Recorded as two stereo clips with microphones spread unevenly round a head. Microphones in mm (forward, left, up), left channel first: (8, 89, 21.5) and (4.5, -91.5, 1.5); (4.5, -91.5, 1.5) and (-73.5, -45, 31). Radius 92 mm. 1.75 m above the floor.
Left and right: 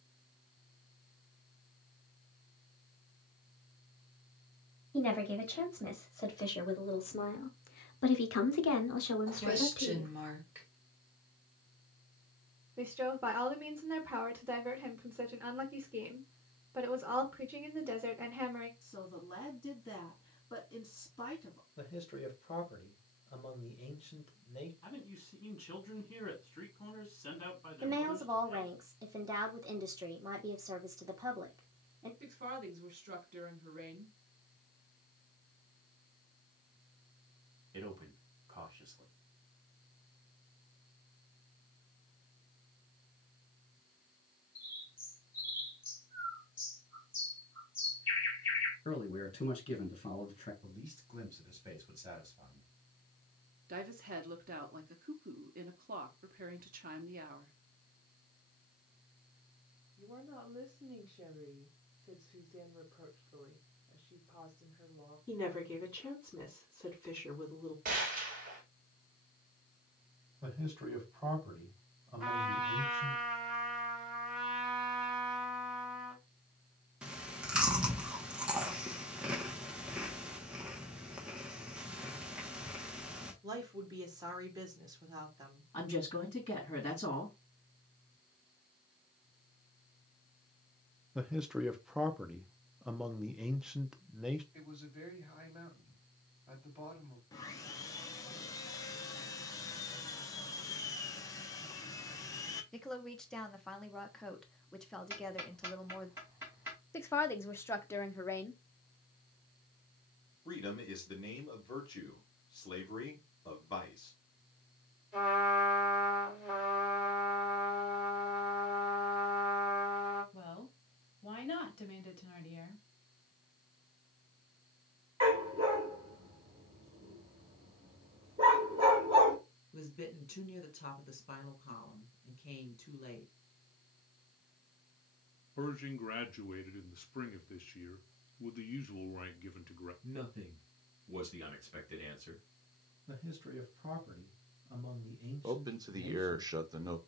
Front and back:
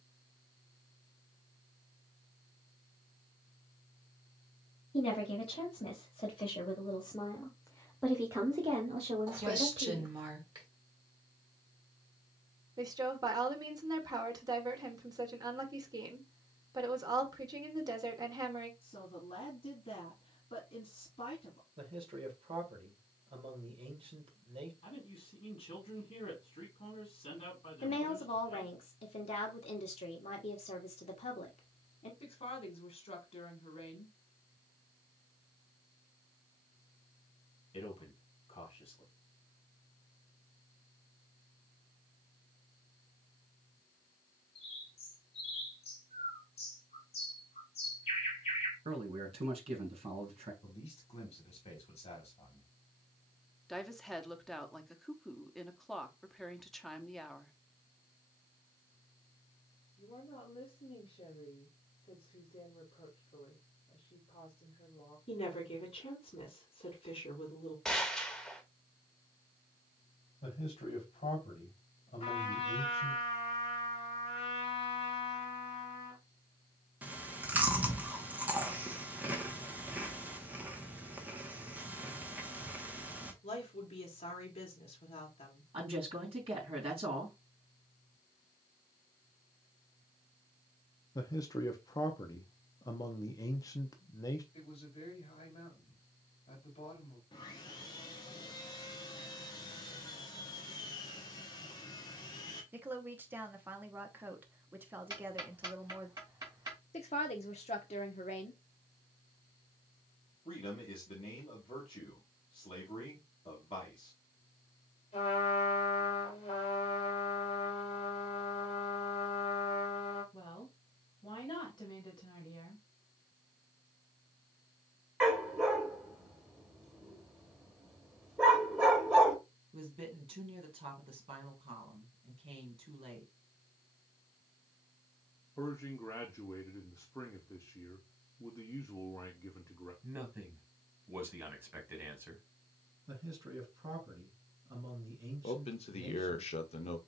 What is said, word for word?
He never gave a chance, miss, said Fisher with a little smile. But if he comes again, I'll show him straight up to you. Question mark. They strove by all the means in their power to divert him from such an unlucky scheme, but it was all preaching in the desert and hammering. So the lad did that, but in spite of the history of property among the ancient nations. Haven't you seen children here at street corners sent out by their The males of all ranks, if endowed with industry, might be of service to the public. And six farthings were struck during her reign. It opened cautiously. Early, we are too much given to follow the track. The least glimpse of his face would satisfy me. Diva's head looked out like a cuckoo in a clock preparing to chime the hour. You are not listening, Cherie, said Suzanne reproachfully, as she paused in her long... He never gave a chance, miss, said Fisher with a little... The history of property among the ancient... Life would be a sorry business without them. I'm just going to get her, that's all. The history of property among the ancient nations. It was a very high mountain at the bottom of... Nicola reached down the finely wrought coat, which fell together into little more than... Six farthings were struck during her reign. Freedom is the name of virtue, slavery of vice. Well, why not? Demanded Thénardier. He was bitten too near the top of the spinal column and came too late. Pershing graduated in the spring of this year with the usual rank given to gra- Nothing, was the unexpected answer. The history of property among the ancient... Open to the nations. Air, shut the note.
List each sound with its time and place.
4.9 s a woman speaking: 5° left, 2.5 m; by 10.1 s 125° left, 1.4 m
9.3 s a woman speaking: 170° right, 2.5 m
12.8 s a woman speaking: 170° right, 1.4 m
18.8 s a woman speaking: 15° left, 3.5 m
21.8 s a man speaking: 145° left, 1.7 m
24.8 s a man speaking: 15° left, 4 m
27.8 s a woman speaking: 15° right, 1.4 m
32.2 s a woman speaking: 40° right, 1.8 m
37.7 s a man speaking: 20° right, 2 m
44.5 s a bird: 15° left, 4 m
48.9 s a man speaking: 150° left, 2.5 m
50.6 s a man speaking: 15° right, 4 m
53.7 s a woman speaking: 130° right, 1.0 m
60.0 s a woman speaking: 10° left, 3 m
65.3 s a woman speaking: 15° left, 3.5 m
67.8 s a gunshot: 130° right, 1.4 m
70.4 s a man speaking: 5° right, 3.5 m
72.2 s a trumpet: straight ahead, 2.5 m
77.0 s chewing: straight behind, 1.0 m
83.4 s a woman speaking: 20° right, 1.5 m
85.7 s a woman speaking: 160° left, 3 m
91.2 s a man speaking: 10° left, 0.5 m
94.5 s a man speaking: 5° right, 3.5 m
97.3 s sawing: 30° left, 0.7 m
102.7 s a woman speaking: 165° left, 0.8 m
105.1 s ticking: 170° right, 3 m
106.9 s a woman speaking: 15° left, 0.7 m
110.5 s a man speaking: 20° left, 1.5 m
115.1 s a trumpet: 5° right, 3.5 m
120.3 s a woman speaking: 30° left, 1.9 m
125.2 s a dog barking: 150° right, 2 m
129.7 s a woman speaking: 140° left, 1.9 m
135.6 s a man speaking: 55° left, 0.8 m
140.0 s a man speaking: 145° right, 1.8 m
143.1 s a man speaking: 165° right, 3 m
145.4 s a man speaking: 20° right, 0.7 m